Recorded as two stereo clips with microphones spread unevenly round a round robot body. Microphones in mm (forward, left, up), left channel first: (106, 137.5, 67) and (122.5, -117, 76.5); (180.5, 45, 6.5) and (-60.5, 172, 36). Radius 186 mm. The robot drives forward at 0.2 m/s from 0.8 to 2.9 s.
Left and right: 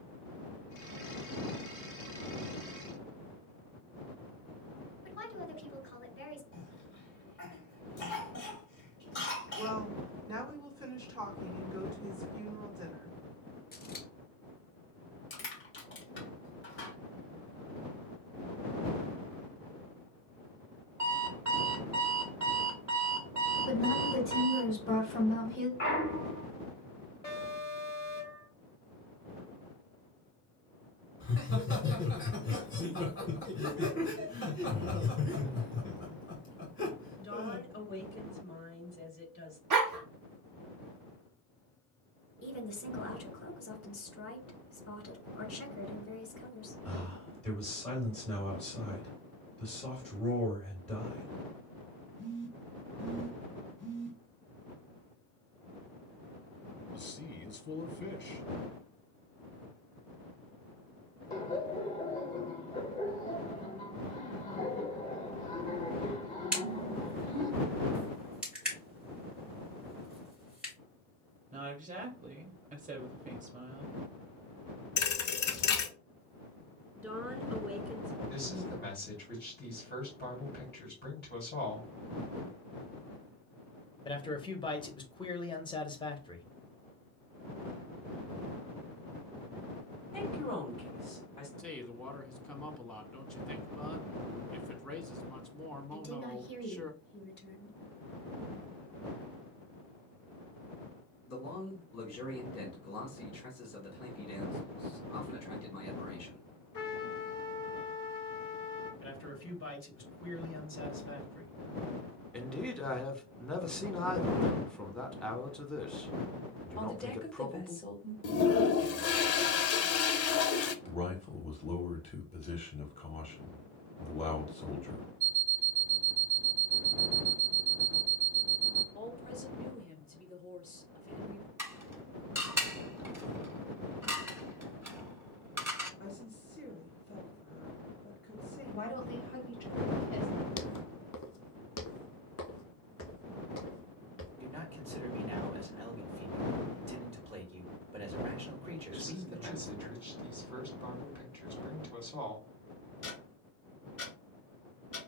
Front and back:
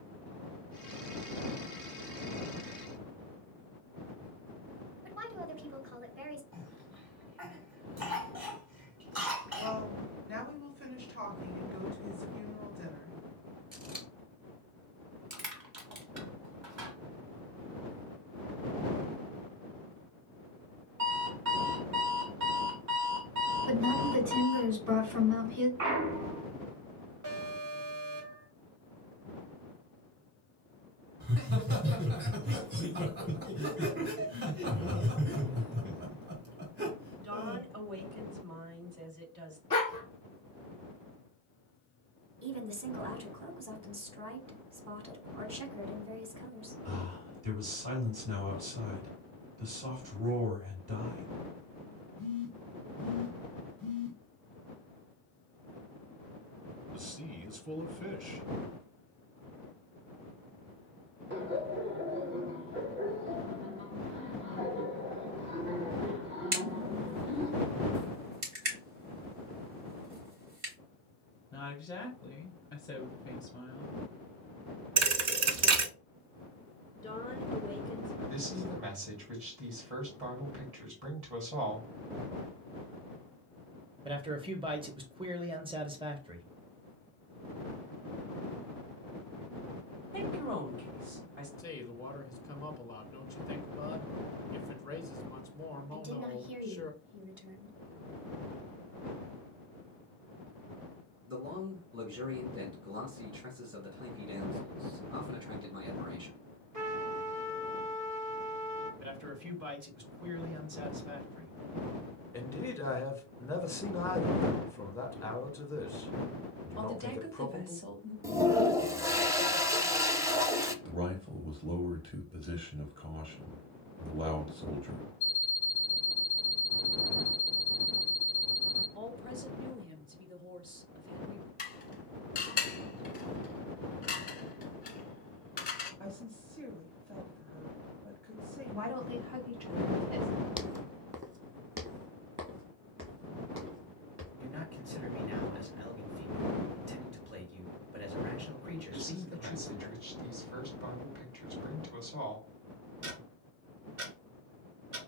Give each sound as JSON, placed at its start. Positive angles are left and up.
{"t": 5.0, "sound": "a woman speaking", "azimuth_deg": 120, "distance_m": 2.0}
{"t": 6.5, "sound": "a cough", "azimuth_deg": 135, "distance_m": 2.5}
{"t": 9.6, "sound": "a woman speaking", "azimuth_deg": -155, "distance_m": 1.4}
{"t": 13.7, "sound": "scissors", "azimuth_deg": 80, "distance_m": 1.4}
{"t": 15.3, "sound": "crushing", "azimuth_deg": 130, "distance_m": 1.9}
{"t": 21.0, "sound": "an alarm clock", "azimuth_deg": -170, "distance_m": 1.2}
{"t": 23.7, "sound": "a woman speaking", "azimuth_deg": 145, "distance_m": 2.0}
{"t": 25.8, "sound": "a clunk", "azimuth_deg": 150, "distance_m": 1.5}
{"t": 27.2, "sound": "an alarm", "azimuth_deg": 155, "distance_m": 2.0}
{"t": 31.2, "sound": "laughter", "azimuth_deg": 110, "distance_m": 2.0}
{"t": 37.2, "sound": "a woman speaking", "azimuth_deg": 135, "distance_m": 2.0}
{"t": 39.7, "sound": "a dog barking", "azimuth_deg": -105, "distance_m": 0.7}
{"t": 42.4, "sound": "a woman speaking", "azimuth_deg": 110, "distance_m": 2.5}
{"t": 46.9, "sound": "a man speaking", "azimuth_deg": 175, "distance_m": 1.7}
{"t": 52.2, "sound": "a phone buzzing", "azimuth_deg": 135, "distance_m": 1.7}
{"t": 56.9, "sound": "a man speaking", "azimuth_deg": 95, "distance_m": 1.2}
{"t": 61.3, "sound": "laughter", "azimuth_deg": 155, "distance_m": 1.2}
{"t": 66.5, "sound": "a crack", "azimuth_deg": -175, "distance_m": 1.3}
{"t": 71.5, "sound": "a woman speaking", "azimuth_deg": -75, "distance_m": 1.0}
{"t": 75.0, "sound": "a thud", "azimuth_deg": 120, "distance_m": 0.6}
{"t": 77.0, "sound": "a woman speaking", "azimuth_deg": -10, "distance_m": 1.2}
{"t": 78.3, "sound": "a man speaking", "azimuth_deg": 125, "distance_m": 1.8}
{"t": 84.0, "sound": "a man speaking", "azimuth_deg": 100, "distance_m": 0.8}
{"t": 90.1, "sound": "a woman speaking", "azimuth_deg": 145, "distance_m": 1.6}
{"t": 91.6, "sound": "a man speaking", "azimuth_deg": 15, "distance_m": 0.9}
{"t": 95.9, "sound": "a woman speaking", "azimuth_deg": 120, "distance_m": 1.9}
{"t": 101.3, "sound": "a man speaking", "azimuth_deg": 120, "distance_m": 2.5}
{"t": 106.7, "sound": "a trumpet", "azimuth_deg": 140, "distance_m": 2.5}
{"t": 109.0, "sound": "a man speaking", "azimuth_deg": 130, "distance_m": 2.0}
{"t": 112.3, "sound": "a man speaking", "azimuth_deg": 15, "distance_m": 0.9}
{"t": 116.8, "sound": "a woman speaking", "azimuth_deg": 160, "distance_m": 1.7}
{"t": 118.2, "sound": "a toilet flushing", "azimuth_deg": 70, "distance_m": 0.6}
{"t": 120.8, "sound": "a man speaking", "azimuth_deg": 100, "distance_m": 1.0}
{"t": 125.2, "sound": "an alarm clock", "azimuth_deg": -115, "distance_m": 0.9}
{"t": 128.9, "sound": "a woman speaking", "azimuth_deg": 130, "distance_m": 1.1}
{"t": 131.6, "sound": "dishes clattering", "azimuth_deg": -5, "distance_m": 0.8}
{"t": 136.0, "sound": "a woman speaking", "azimuth_deg": 120, "distance_m": 1.3}
{"t": 138.7, "sound": "a woman speaking", "azimuth_deg": 125, "distance_m": 1.8}
{"t": 140.6, "sound": "footsteps", "azimuth_deg": 70, "distance_m": 0.7}
{"t": 144.4, "sound": "a man speaking", "azimuth_deg": -145, "distance_m": 1.2}
{"t": 148.9, "sound": "a man speaking", "azimuth_deg": -165, "distance_m": 1.2}
{"t": 153.0, "sound": "ticking", "azimuth_deg": 135, "distance_m": 2.5}